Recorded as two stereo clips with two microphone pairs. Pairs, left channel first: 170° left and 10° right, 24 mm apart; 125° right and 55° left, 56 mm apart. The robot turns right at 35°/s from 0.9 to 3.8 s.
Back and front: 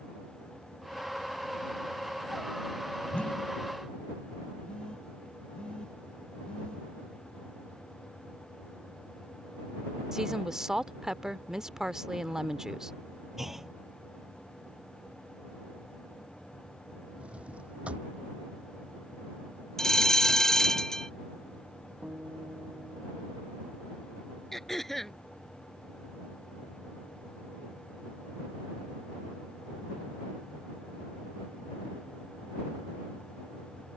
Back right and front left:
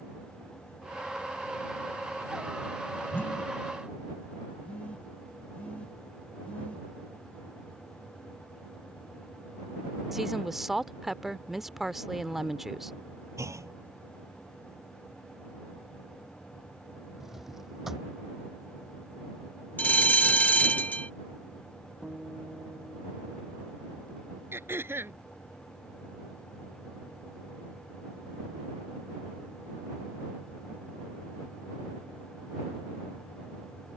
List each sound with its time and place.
3.1 s a whoosh: straight behind; by 3.5 s 165° right
4.7 s a phone buzzing: straight behind
10.1 s a woman speaking: 25° right
13.4 s a clunk: 70° left
17.2 s a drawer: 30° right
19.8 s a bell: 145° right
22.0 s a guitar: 25° right
24.5 s throat clearing: 95° left